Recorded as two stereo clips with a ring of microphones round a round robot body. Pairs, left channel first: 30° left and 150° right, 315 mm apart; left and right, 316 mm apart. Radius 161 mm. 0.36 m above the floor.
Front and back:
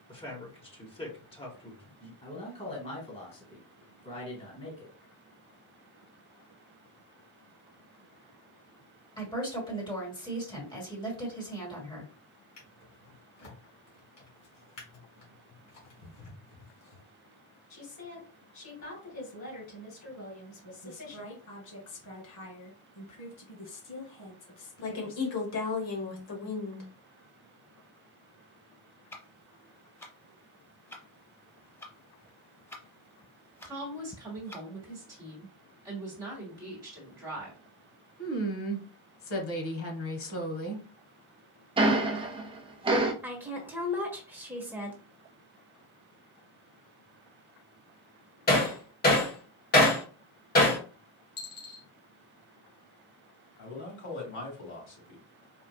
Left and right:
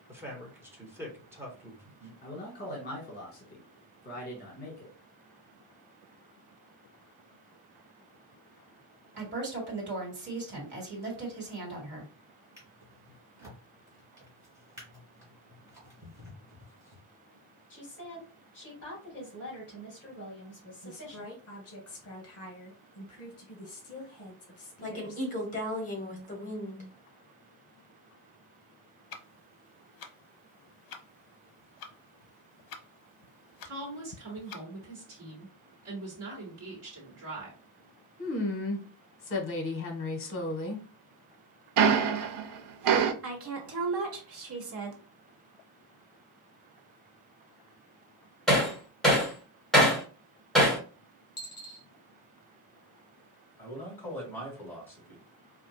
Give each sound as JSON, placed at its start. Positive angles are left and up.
{"t": 0.1, "sound": "a man speaking", "azimuth_deg": -20, "distance_m": 1.2}
{"t": 2.2, "sound": "a man speaking", "azimuth_deg": 80, "distance_m": 1.2}
{"t": 9.2, "sound": "a woman speaking", "azimuth_deg": -45, "distance_m": 1.9}
{"t": 12.6, "sound": "a drawer", "azimuth_deg": -10, "distance_m": 2.5}
{"t": 17.7, "sound": "a woman speaking", "azimuth_deg": 40, "distance_m": 2.5}
{"t": 20.8, "sound": "a woman speaking", "azimuth_deg": 50, "distance_m": 1.7}
{"t": 24.8, "sound": "a woman speaking", "azimuth_deg": 30, "distance_m": 1.6}
{"t": 29.1, "sound": "ticking", "azimuth_deg": 110, "distance_m": 0.6}
{"t": 33.6, "sound": "a woman speaking", "azimuth_deg": -80, "distance_m": 1.7}
{"t": 38.2, "sound": "a woman speaking", "azimuth_deg": 60, "distance_m": 1.1}
{"t": 41.8, "sound": "ticking", "azimuth_deg": -80, "distance_m": 0.5}
{"t": 43.2, "sound": "a woman speaking", "azimuth_deg": -70, "distance_m": 1.1}
{"t": 48.5, "sound": "hammering", "azimuth_deg": 0, "distance_m": 1.3}
{"t": 51.4, "sound": "a dropped coin", "azimuth_deg": 30, "distance_m": 2.0}
{"t": 53.6, "sound": "a man speaking", "azimuth_deg": 5, "distance_m": 1.9}